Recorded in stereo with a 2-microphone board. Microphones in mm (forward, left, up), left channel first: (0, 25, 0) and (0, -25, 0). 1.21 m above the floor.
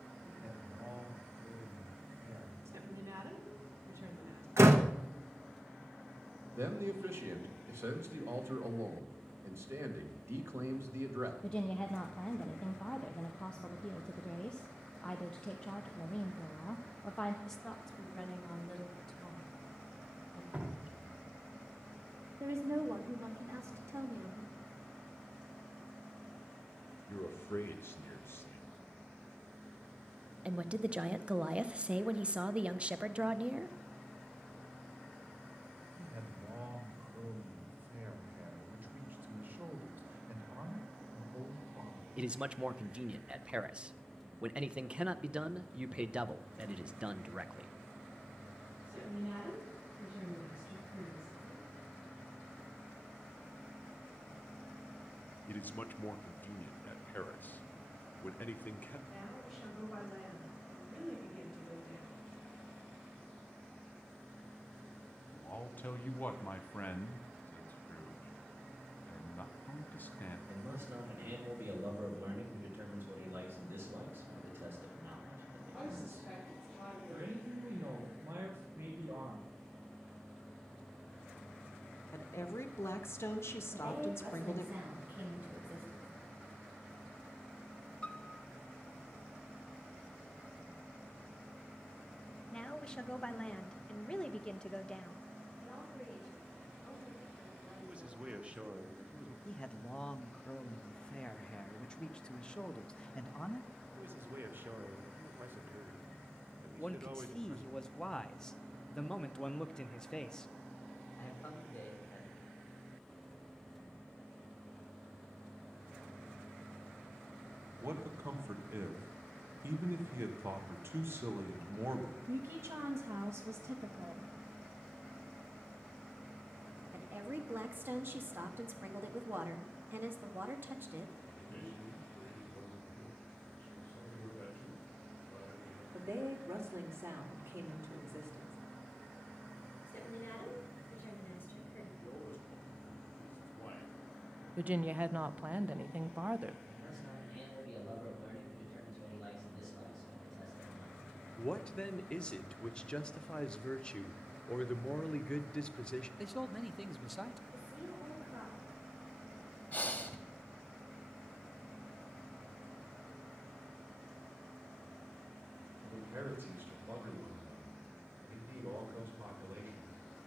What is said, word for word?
Step in the data, return the data. Then the officiant ascends the altar alone, and standing, declaims the address. Virginia had not planned anything farther than a possible appeal to the Grace, either to take charge of Lorraine for a while, or find his thoughts were running on little Tom. There is no one whom I can ask to tell me of him. You're afraid, sneered Sam. And what did the giant Goliath say when he saw the young shepherd draw near? He had long, curly, fair hair which reached to his shoulders, and arm and whole body. It is much more convenient at Paris. When anything cannot be done, you pay double, and it is done directly. Certainly, madam. Return the master, please. It is much more convenient at Paris. When anything can... Now we shall go by land. Really begin to go down. I'll tell you what, my friend. That's true. They're not going to stand. And must not an animal be a lover of learning who determines what he likes and dislikes by the test of knowledge? I suspect it's time for anything we know. Myers may be armed. At every black stone she stopped and sprinkled it. Now we shall go by land and really begin to go down. It was his way of showing. He had long, curly, fair hair which reached to his shoulders, and on it was his way of showing my superior. One could see he was wise the moment one looked in his face. What a comfort if, even if he had thought her too silly and morbid. Yuki Chan's house was typical. At every black stone she stopped and sprinkled it with water, and as the water touched it, the vague rustling sound came into existence. Certainly, madam. Return the master. Virginia had not planned anything farther. What then is it which justifies virtue, or the morally good disposition? They sold many things besides. The parents used to plunder one another. Indeed, all coast population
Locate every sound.
0.2 s a man speaking: 30° right (ahead or behind), 6 m
2.6 s a woman speaking: 85° right, 2 m
4.6 s a door slam: 70° right (ahead or behind), 1.0 m
6.5 s a man speaking: 70° right (ahead or behind), 1.6 m
11.4 s a woman speaking: 20° left (ahead or behind), 0.8 m
17.4 s a woman speaking: 10° left (ahead or behind), 1.8 m
20.5 s dripping: 30° right (ahead or behind), 0.8 m
22.4 s a woman speaking: 75° right (ahead or behind), 2 m
27.1 s a man speaking: 55° left (ahead or behind), 1.3 m
30.4 s a woman speaking: 25° right (ahead or behind), 0.6 m
36.0 s a man speaking: 40° right (ahead or behind), 1.4 m
42.2 s a man speaking: 25° right (ahead or behind), 0.6 m
48.9 s a woman speaking: 25° right (ahead or behind), 6 m
55.5 s a man speaking: 40° left (ahead or behind), 0.6 m
59.1 s a woman speaking: 5° left (ahead or behind), 6 m
65.3 s a man speaking: 40° left (ahead or behind), 1.0 m
70.5 s a man speaking: 50° right (ahead or behind), 2.5 m
75.7 s a woman speaking: 5° right (ahead or behind), 6.5 m
77.1 s a man speaking: 60° right (ahead or behind), 1.8 m
82.1 s a woman speaking: 65° left (ahead or behind), 1.1 m
83.7 s a woman speaking: 30° right (ahead or behind), 4.5 m
88.0 s a piano: 20° left (ahead or behind), 0.5 m
92.5 s a woman speaking: 15° left (ahead or behind), 0.7 m
95.6 s a woman speaking: 5° left (ahead or behind), 7.5 m
97.8 s a man speaking: 25° right (ahead or behind), 1.0 m
99.5 s a man speaking: 20° left (ahead or behind), 0.7 m
103.9 s a man speaking: 50° right (ahead or behind), 0.9 m
106.8 s a man speaking: 15° left (ahead or behind), 0.5 m
111.2 s a man speaking: 40° left (ahead or behind), 3.5 m
117.8 s a man speaking: 60° right (ahead or behind), 1.2 m
122.3 s a woman speaking: 75° right (ahead or behind), 1.6 m
126.9 s a woman speaking: 50° right (ahead or behind), 1.5 m
131.3 s a man speaking: 35° left (ahead or behind), 5 m
135.9 s a woman speaking: 75° right (ahead or behind), 2 m
139.9 s a woman speaking: 45° left (ahead or behind), 4.5 m
142.0 s a man speaking: 40° left (ahead or behind), 3 m
144.6 s a woman speaking: 35° right (ahead or behind), 0.5 m
146.6 s a man speaking: 5° left (ahead or behind), 7 m
151.4 s a man speaking: 20° left (ahead or behind), 0.6 m
156.2 s a man speaking: centre (ahead or behind), 0.6 m
157.5 s a woman speaking: 35° right (ahead or behind), 5 m
159.7 s breathing: 35° left (ahead or behind), 1.2 m
165.8 s a man speaking: 50° right (ahead or behind), 4 m